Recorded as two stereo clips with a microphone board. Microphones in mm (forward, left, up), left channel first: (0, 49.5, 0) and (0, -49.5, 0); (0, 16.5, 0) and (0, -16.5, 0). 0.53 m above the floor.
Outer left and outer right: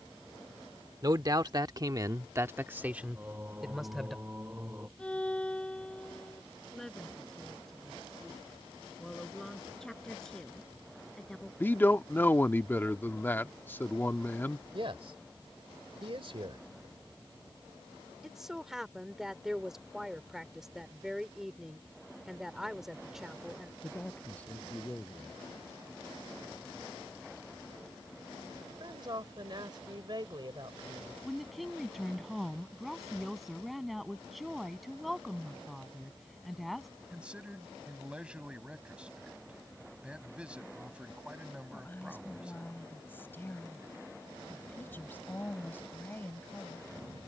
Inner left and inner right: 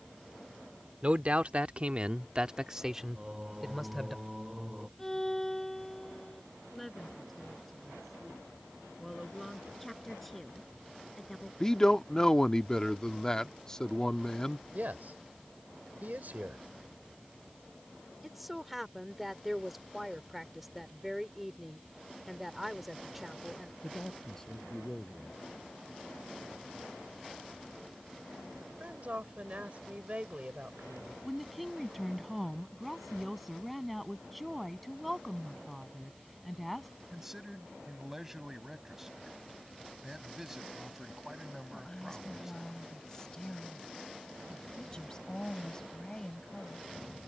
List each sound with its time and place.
1.0 s a man speaking: 40° right (ahead or behind); by 4.2 s centre (ahead or behind)
3.1 s singing: 20° right (ahead or behind)
5.0 s a violin: 10° left (ahead or behind)
6.7 s a woman speaking: 5° left (ahead or behind)
9.8 s a woman speaking: 5° left (ahead or behind)
11.6 s a man speaking: 20° left (ahead or behind)
14.7 s a man speaking: 65° right (ahead or behind)
18.2 s a woman speaking: 5° right (ahead or behind)
23.8 s a man speaking: 15° left (ahead or behind)
28.8 s a woman speaking: 50° right (ahead or behind)
31.2 s a woman speaking: centre (ahead or behind)
37.1 s a man speaking: 10° right (ahead or behind)
41.7 s a woman speaking: 20° left (ahead or behind)